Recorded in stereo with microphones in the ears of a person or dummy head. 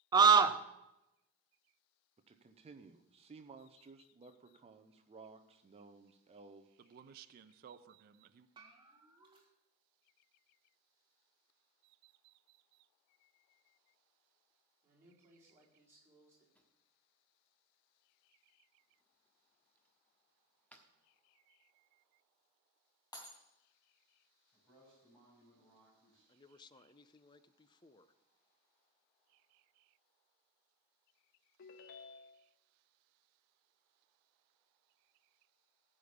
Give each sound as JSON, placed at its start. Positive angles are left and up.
{"t": 0.1, "sound": "a scream", "side_deg": -20, "distance_m": 0.6}
{"t": 2.2, "sound": "a man speaking", "side_deg": -30, "distance_m": 0.7}
{"t": 6.8, "sound": "a man speaking", "side_deg": -50, "distance_m": 0.7}
{"t": 8.6, "sound": "a bell", "side_deg": -25, "distance_m": 1.5}
{"t": 14.8, "sound": "a man speaking", "side_deg": -15, "distance_m": 4.5}
{"t": 16.6, "sound": "a drawer", "side_deg": 5, "distance_m": 1.2}
{"t": 23.1, "sound": "breaking glass", "side_deg": 20, "distance_m": 2.5}
{"t": 24.5, "sound": "a man speaking", "side_deg": 15, "distance_m": 6.5}
{"t": 26.3, "sound": "a man speaking", "side_deg": 20, "distance_m": 0.7}
{"t": 31.6, "sound": "a ringtone", "side_deg": 55, "distance_m": 0.7}